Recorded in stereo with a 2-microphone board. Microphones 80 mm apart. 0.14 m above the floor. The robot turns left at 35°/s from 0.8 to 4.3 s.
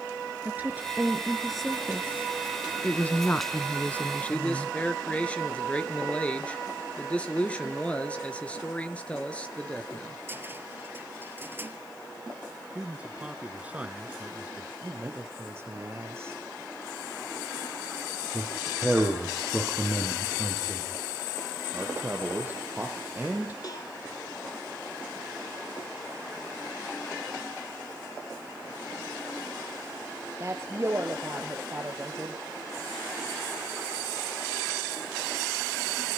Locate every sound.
0.5 s a woman speaking: 155° right, 2.5 m; by 2.3 s 155° left, 2.5 m
2.8 s a woman speaking: 20° left (ahead or behind), 1.1 m
4.3 s a man speaking: 15° left (ahead or behind), 3 m
10.3 s a cupboard door: 25° right (ahead or behind), 2 m
12.8 s a man speaking: 20° right (ahead or behind), 1.6 m
14.8 s a man speaking: 30° right (ahead or behind), 3.5 m
18.3 s a man speaking: 5° right (ahead or behind), 6.5 m
21.7 s a man speaking: 25° right (ahead or behind), 5 m
23.6 s a cowbell: 50° left (ahead or behind), 4.5 m
30.4 s a woman speaking: 35° right (ahead or behind), 2.5 m